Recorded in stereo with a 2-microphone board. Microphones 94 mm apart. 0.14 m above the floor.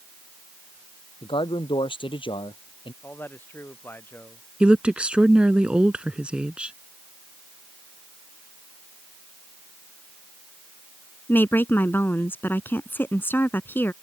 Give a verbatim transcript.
The guardroom door stood ajar, and all that is true, replied Joe. He looked extraordinarily old for his age. May break my bones, but I can't sit and starve up here.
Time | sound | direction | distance
1.2 | a man speaking | 70° left (ahead or behind) | ?
3.0 | a man speaking | 20° left (ahead or behind) | ?
4.6 | a woman speaking | 10° right (ahead or behind) | ?
11.3 | a woman speaking | 25° left (ahead or behind) | ?